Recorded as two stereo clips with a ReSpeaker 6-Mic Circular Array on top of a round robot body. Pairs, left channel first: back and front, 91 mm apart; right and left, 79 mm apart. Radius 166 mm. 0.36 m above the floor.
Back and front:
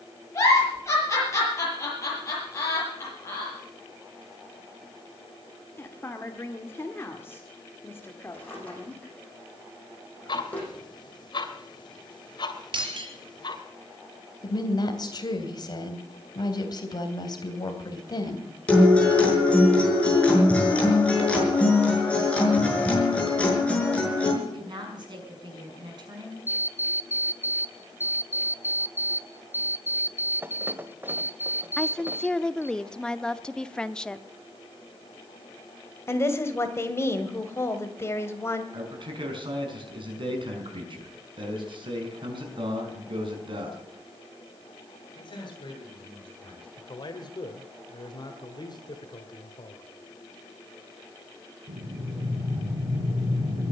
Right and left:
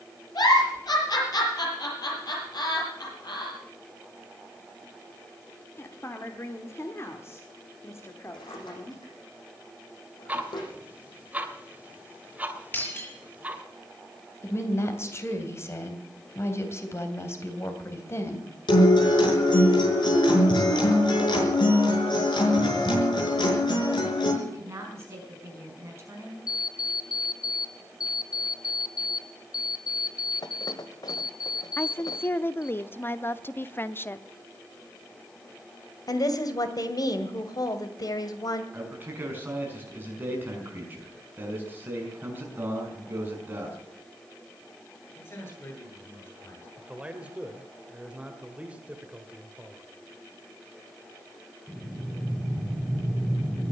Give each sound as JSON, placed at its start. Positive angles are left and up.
{"t": 0.3, "sound": "a giggle", "azimuth_deg": -125, "distance_m": 6.5}
{"t": 5.8, "sound": "a woman speaking", "azimuth_deg": -125, "distance_m": 1.8}
{"t": 8.3, "sound": "a drawer", "azimuth_deg": -105, "distance_m": 9.0}
{"t": 10.3, "sound": "ticking", "azimuth_deg": 155, "distance_m": 2.5}
{"t": 12.7, "sound": "breaking glass", "azimuth_deg": -25, "distance_m": 6.0}
{"t": 14.4, "sound": "a woman speaking", "azimuth_deg": -145, "distance_m": 3.5}
{"t": 18.7, "sound": "a guitar", "azimuth_deg": -105, "distance_m": 6.0}
{"t": 24.4, "sound": "a woman speaking", "azimuth_deg": 35, "distance_m": 6.5}
{"t": 26.5, "sound": "an alarm clock", "azimuth_deg": -65, "distance_m": 1.5}
{"t": 31.8, "sound": "a woman speaking", "azimuth_deg": -110, "distance_m": 0.9}
{"t": 36.1, "sound": "a woman speaking", "azimuth_deg": -120, "distance_m": 2.0}
{"t": 38.7, "sound": "a man speaking", "azimuth_deg": 25, "distance_m": 5.5}
{"t": 45.1, "sound": "a man speaking", "azimuth_deg": -145, "distance_m": 9.5}
{"t": 46.8, "sound": "a man speaking", "azimuth_deg": 160, "distance_m": 2.5}
{"t": 51.7, "sound": "breathing", "azimuth_deg": -5, "distance_m": 4.5}